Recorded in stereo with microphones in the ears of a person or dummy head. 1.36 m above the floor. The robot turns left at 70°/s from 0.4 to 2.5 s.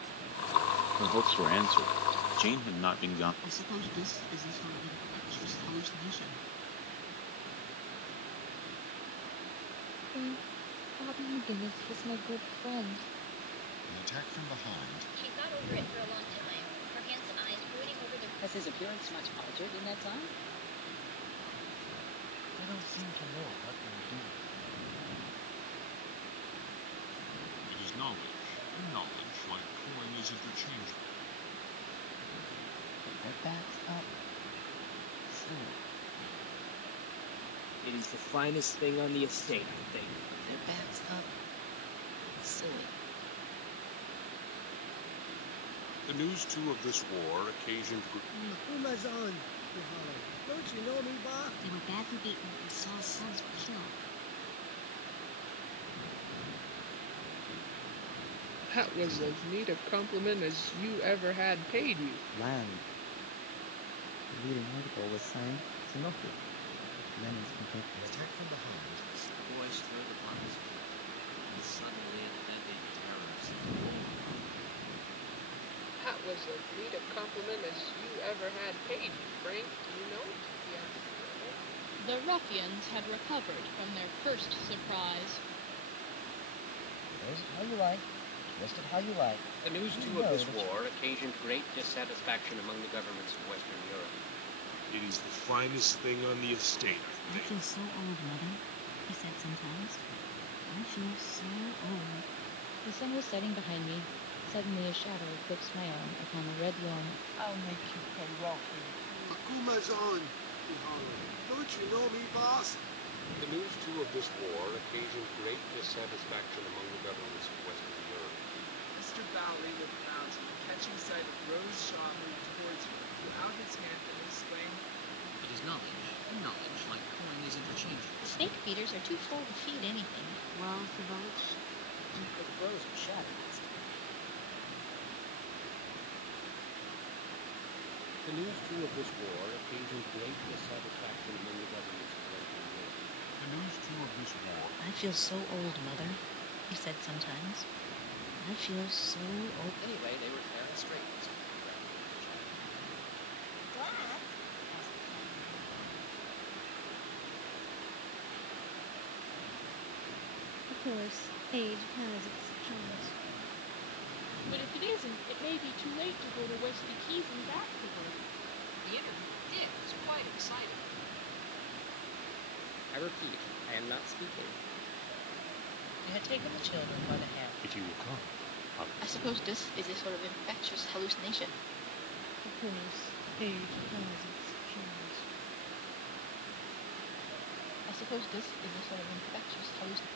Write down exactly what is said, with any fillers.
Her hopes were answered. Jane had not been gone. I suppose this is a sort of an extra hallucination. And Bobby McGinnis was my good friend. An attack from behind. She's got over it for a long time. Her handsome eyes brooding over the... Has his appearance much altered in that time? I don't seem to know what they were doing. It is knowledge, and knowledge, like coin, is interchangeable. Put their backs up. Slow. It is the finest thing on the estate, I think. Put their backs up. Silly. The news, too, of this war occasioned... Umazon, you holler. Don't you know me, Ba? They were badly beaten and Saul's sons were killed. That was as neat a compliment as you ever had paid you. Land. The leading article was signed Sanofi. Lenin's contained. An attack from behind. The boy stood upon his feet, and suddenly a deadly terror stole upon him. That was as neat a compliment as you ever had paid you, Frank. Do you know? He asked the other. The ruffians had recovered from their first surprise. Twist it how you like. Twist it how you like. The news, too, of this war occasioned great dissatisfaction among the governments of Western Europe. It is the finest thing on the estate, I think. I feel so old, Mother, he said sometimes. I feel so old. The sun was setting behind me. Suddenly a shadow fixed my own upon the red lawn. I'll make you pay well for your... Akumazon, he hollered. Don't you know me, boss? The news, too, of this war occasioned great dissatisfaction among the governments of Western Europe. Mister Bowley looked round him, and catching sight of Rose Shaw moved towards her, threw out his hand and exclaimed, It is knowledge, and knowledge, like coin, is interchangeable. The snake feeders are too full to feed anything. Well, Savelich, it grows in shadows. The news, too, of this war occasioned great dissatisfaction among the governments of Western Europe. The news, too, of this war... I feel so old, Mother, he said sometimes. I feel so old. Anyway, they were fair and straight, Mister Dad? asked Charlie. Of course, age has its charms. But if it isn't, it may be too late to go to Westy Keys and back for good. The interview with Dick was quite exciting. I repeat, I am not speaking. They had taken the children by the hand. If you will come. I'll... I suppose this is a sort of infectious hallucination. Of course, age has its charms. I suppose this is a sort of infectious hallucination.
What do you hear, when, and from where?
1.0 s a man speaking: 150° right; by 3.3 s 105° left
3.4 s a woman speaking: 70° right (ahead or behind)
10.1 s a woman speaking: 15° right (ahead or behind)
13.9 s a man speaking: 80° left
15.2 s a woman speaking: 40° right (ahead or behind)
18.4 s a man speaking: 35° left (ahead or behind)
22.6 s a man speaking: 15° right (ahead or behind)
27.7 s a man speaking: 85° left
33.1 s a woman speaking: 55° left (ahead or behind)
37.8 s a man speaking: 60° left (ahead or behind)
40.3 s a woman speaking: 70° right (ahead or behind)
46.1 s a man speaking: 70° left (ahead or behind)
48.3 s a man speaking: 50° left (ahead or behind)
51.6 s a woman speaking: 70° left (ahead or behind)
58.6 s a woman speaking: 45° right (ahead or behind)
62.3 s a man speaking: 50° left (ahead or behind)
67.9 s a man speaking: 70° right (ahead or behind)
69.4 s a man speaking: 90° right
75.9 s a woman speaking: centre (ahead or behind)
82.0 s a woman speaking: 30° right (ahead or behind)
87.2 s a man speaking: 40° left (ahead or behind)
89.6 s a man speaking: 15° left (ahead or behind)
94.9 s a man speaking: 80° right
97.3 s a woman speaking: 35° left (ahead or behind)
102.8 s a woman speaking: 35° left (ahead or behind)
107.4 s a woman speaking: centre (ahead or behind)
109.1 s a man speaking: 85° right
113.4 s a man speaking: 20° right (ahead or behind)
119.0 s a woman speaking: 65° right (ahead or behind)
125.4 s a man speaking: 85° right
128.2 s a woman speaking: 30° left (ahead or behind)
130.6 s a woman speaking: 20° right (ahead or behind)
132.4 s a man speaking: 65° left (ahead or behind)
138.3 s a man speaking: 30° right (ahead or behind)
143.4 s a man speaking: 80° left
144.8 s a woman speaking: centre (ahead or behind)
149.8 s a man speaking: 85° left
153.7 s a woman speaking: 30° left (ahead or behind)
160.7 s a woman speaking: 40° right (ahead or behind)
164.5 s a woman speaking: 45° left (ahead or behind)
168.8 s a woman speaking: 80° right
172.9 s a man speaking: 15° left (ahead or behind)
176.1 s a woman speaking: 70° left (ahead or behind)
177.6 s a man speaking: 5° right (ahead or behind)
179.0 s a woman speaking: centre (ahead or behind)
182.4 s a woman speaking: 45° right (ahead or behind)
187.9 s a woman speaking: 30° left (ahead or behind)